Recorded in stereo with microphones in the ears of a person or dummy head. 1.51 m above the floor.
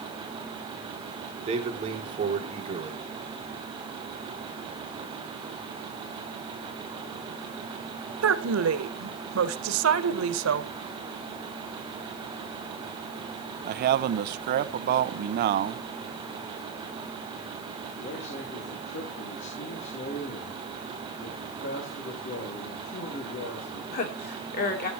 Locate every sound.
1.5 s a man speaking: 35° right (ahead or behind), 3.5 m
8.2 s a woman speaking: 75° right (ahead or behind), 1.5 m
13.7 s a man speaking: 50° right (ahead or behind), 0.8 m
18.0 s a man speaking: 65° left (ahead or behind), 3.5 m
23.9 s a woman speaking: 45° left (ahead or behind), 2.5 m